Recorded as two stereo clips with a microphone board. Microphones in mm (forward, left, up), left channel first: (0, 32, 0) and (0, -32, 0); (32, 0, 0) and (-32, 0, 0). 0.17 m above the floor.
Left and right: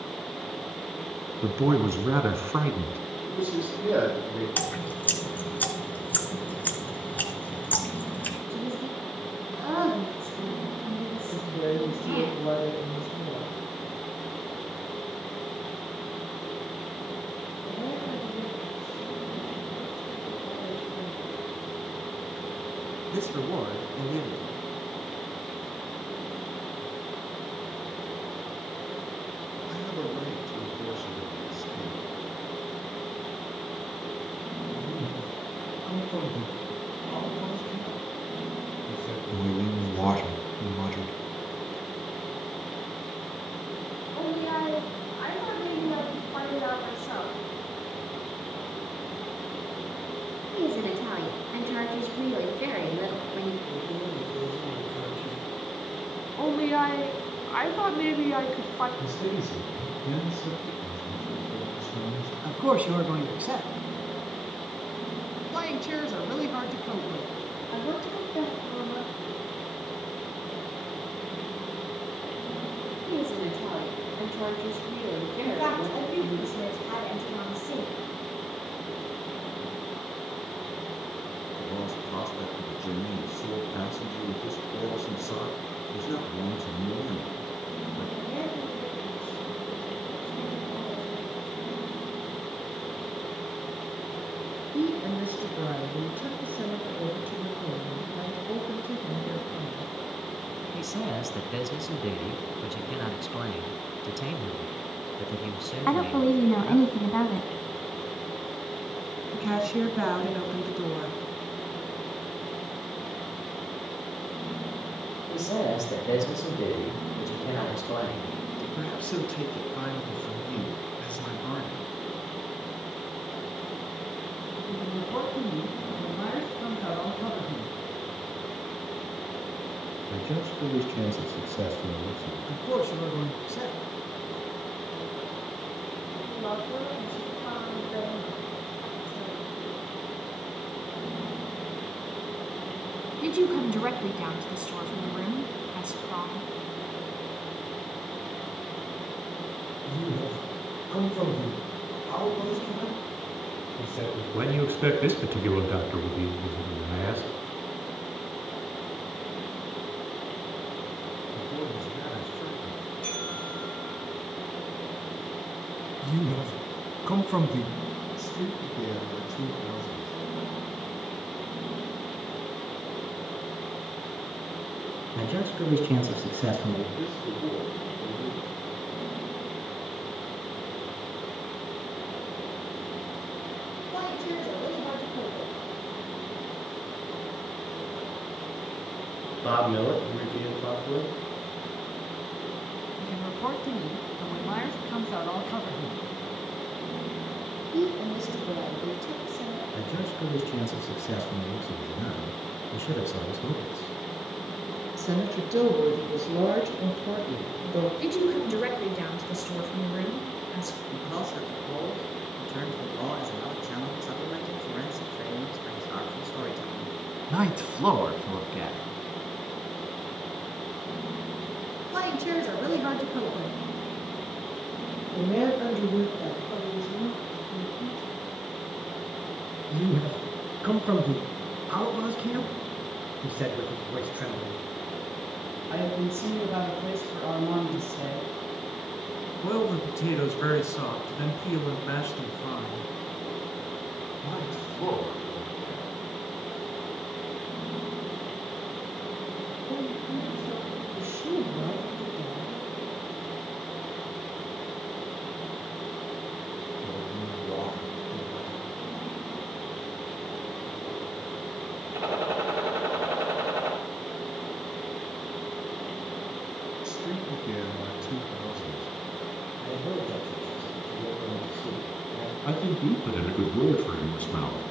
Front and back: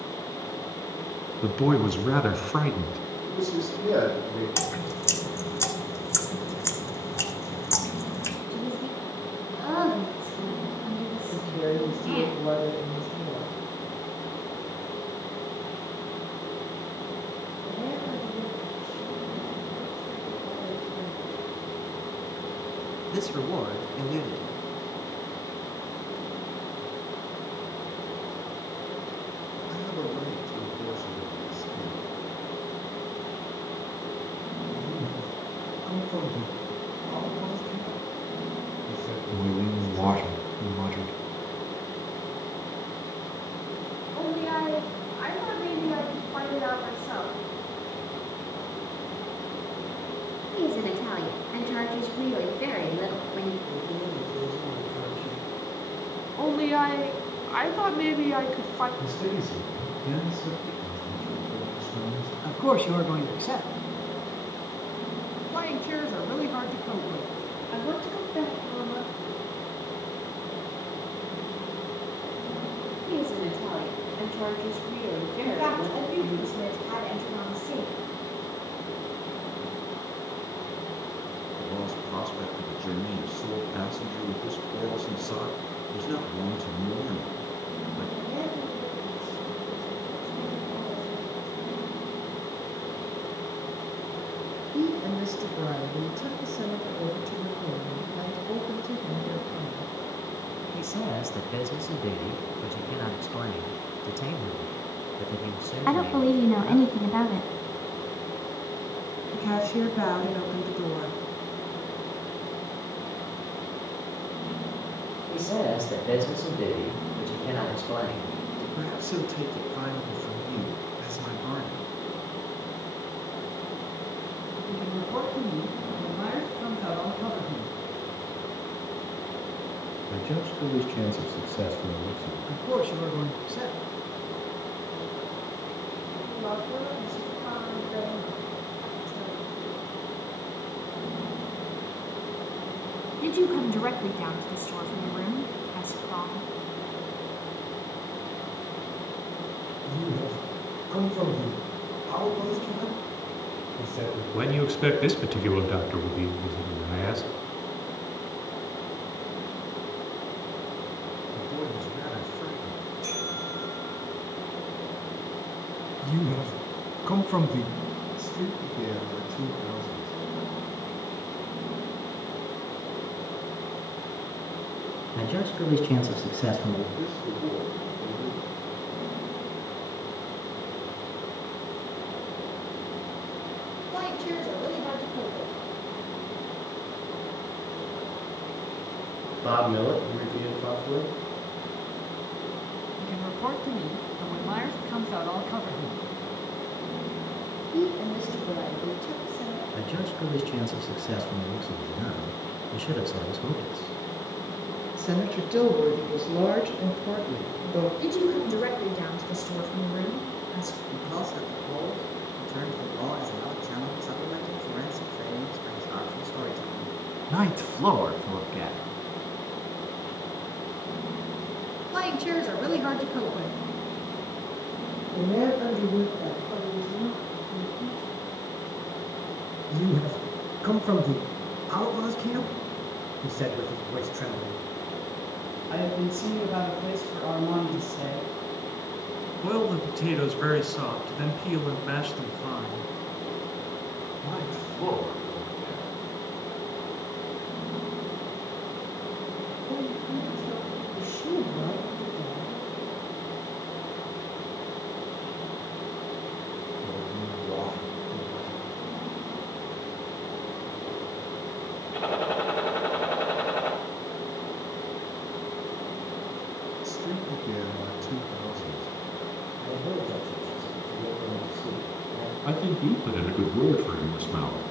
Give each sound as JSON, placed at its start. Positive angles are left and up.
{"t": 1.4, "sound": "a man speaking", "azimuth_deg": -70, "distance_m": 1.9}
{"t": 3.2, "sound": "a man speaking", "azimuth_deg": -160, "distance_m": 6.0}
{"t": 4.6, "sound": "dripping", "azimuth_deg": 35, "distance_m": 1.0}
{"t": 8.5, "sound": "a woman speaking", "azimuth_deg": -125, "distance_m": 2.0}
{"t": 11.3, "sound": "a woman speaking", "azimuth_deg": 80, "distance_m": 6.0}
{"t": 17.6, "sound": "a woman speaking", "azimuth_deg": 105, "distance_m": 3.5}
{"t": 23.1, "sound": "a man speaking", "azimuth_deg": -90, "distance_m": 1.3}
{"t": 29.7, "sound": "a man speaking", "azimuth_deg": 0, "distance_m": 2.5}
{"t": 34.7, "sound": "a man speaking", "azimuth_deg": 150, "distance_m": 4.0}
{"t": 39.3, "sound": "a man speaking", "azimuth_deg": 160, "distance_m": 1.4}
{"t": 44.1, "sound": "a woman speaking", "azimuth_deg": 60, "distance_m": 6.5}
{"t": 50.5, "sound": "a woman speaking", "azimuth_deg": -50, "distance_m": 3.0}
{"t": 53.7, "sound": "keys jangling", "azimuth_deg": -150, "distance_m": 4.0}
{"t": 56.4, "sound": "a woman speaking", "azimuth_deg": 65, "distance_m": 1.0}
{"t": 59.0, "sound": "a man speaking", "azimuth_deg": 75, "distance_m": 4.5}
{"t": 62.4, "sound": "a man speaking", "azimuth_deg": -45, "distance_m": 1.5}
{"t": 65.5, "sound": "a woman speaking", "azimuth_deg": -5, "distance_m": 1.2}
{"t": 67.7, "sound": "a woman speaking", "azimuth_deg": 65, "distance_m": 3.5}
{"t": 73.1, "sound": "a woman speaking", "azimuth_deg": -130, "distance_m": 4.0}
{"t": 75.4, "sound": "a woman speaking", "azimuth_deg": 130, "distance_m": 5.0}
{"t": 81.6, "sound": "a man speaking", "azimuth_deg": 80, "distance_m": 2.5}
{"t": 88.2, "sound": "a woman speaking", "azimuth_deg": 155, "distance_m": 3.5}
{"t": 94.7, "sound": "a woman speaking", "azimuth_deg": -145, "distance_m": 2.0}
{"t": 100.7, "sound": "a man speaking", "azimuth_deg": -5, "distance_m": 1.3}
{"t": 105.9, "sound": "a woman speaking", "azimuth_deg": 50, "distance_m": 1.2}
{"t": 109.3, "sound": "a woman speaking", "azimuth_deg": -10, "distance_m": 1.6}
{"t": 115.3, "sound": "a man speaking", "azimuth_deg": 65, "distance_m": 6.0}
{"t": 118.8, "sound": "a man speaking", "azimuth_deg": 150, "distance_m": 2.5}
{"t": 124.7, "sound": "a man speaking", "azimuth_deg": 135, "distance_m": 2.0}
{"t": 130.1, "sound": "a man speaking", "azimuth_deg": -50, "distance_m": 2.5}
{"t": 132.5, "sound": "a man speaking", "azimuth_deg": 110, "distance_m": 1.8}
{"t": 136.2, "sound": "a woman speaking", "azimuth_deg": 145, "distance_m": 8.0}
{"t": 143.2, "sound": "a woman speaking", "azimuth_deg": -30, "distance_m": 1.3}
{"t": 149.9, "sound": "a man speaking", "azimuth_deg": 145, "distance_m": 5.0}
{"t": 154.3, "sound": "a man speaking", "azimuth_deg": -95, "distance_m": 1.6}
{"t": 161.3, "sound": "a man speaking", "azimuth_deg": 85, "distance_m": 3.0}
{"t": 163.0, "sound": "a bell", "azimuth_deg": 160, "distance_m": 6.5}
{"t": 166.0, "sound": "a man speaking", "azimuth_deg": -35, "distance_m": 1.1}
{"t": 168.2, "sound": "a man speaking", "azimuth_deg": 110, "distance_m": 4.5}
{"t": 175.2, "sound": "a man speaking", "azimuth_deg": -50, "distance_m": 2.0}
{"t": 176.9, "sound": "a man speaking", "azimuth_deg": 175, "distance_m": 6.5}
{"t": 183.9, "sound": "a woman speaking", "azimuth_deg": 80, "distance_m": 4.5}
{"t": 189.4, "sound": "a man speaking", "azimuth_deg": 145, "distance_m": 3.0}
{"t": 193.0, "sound": "a man speaking", "azimuth_deg": 140, "distance_m": 1.1}
{"t": 197.7, "sound": "a woman speaking", "azimuth_deg": -70, "distance_m": 3.0}
{"t": 199.7, "sound": "a man speaking", "azimuth_deg": 100, "distance_m": 2.0}
{"t": 205.0, "sound": "a woman speaking", "azimuth_deg": -110, "distance_m": 2.5}
{"t": 208.0, "sound": "a woman speaking", "azimuth_deg": 0, "distance_m": 2.5}
{"t": 210.9, "sound": "a man speaking", "azimuth_deg": -170, "distance_m": 2.5}
{"t": 217.3, "sound": "a man speaking", "azimuth_deg": -145, "distance_m": 1.1}
{"t": 221.9, "sound": "a woman speaking", "azimuth_deg": -110, "distance_m": 2.0}
{"t": 225.2, "sound": "a woman speaking", "azimuth_deg": -175, "distance_m": 4.5}
{"t": 226.5, "sound": "a woman speaking", "azimuth_deg": 115, "distance_m": 6.0}
{"t": 229.7, "sound": "a man speaking", "azimuth_deg": -150, "distance_m": 2.5}
{"t": 235.7, "sound": "a man speaking", "azimuth_deg": -135, "distance_m": 4.5}
{"t": 239.4, "sound": "a man speaking", "azimuth_deg": 90, "distance_m": 1.9}
{"t": 244.2, "sound": "a man speaking", "azimuth_deg": 55, "distance_m": 5.0}
{"t": 249.6, "sound": "a woman speaking", "azimuth_deg": 140, "distance_m": 6.5}
{"t": 250.9, "sound": "a woman speaking", "azimuth_deg": -50, "distance_m": 3.0}
{"t": 256.8, "sound": "a man speaking", "azimuth_deg": 85, "distance_m": 5.0}
{"t": 261.9, "sound": "a gunshot", "azimuth_deg": -55, "distance_m": 3.0}
{"t": 266.8, "sound": "a man speaking", "azimuth_deg": -165, "distance_m": 2.5}
{"t": 269.6, "sound": "a man speaking", "azimuth_deg": 165, "distance_m": 8.5}
{"t": 272.4, "sound": "a man speaking", "azimuth_deg": 130, "distance_m": 1.5}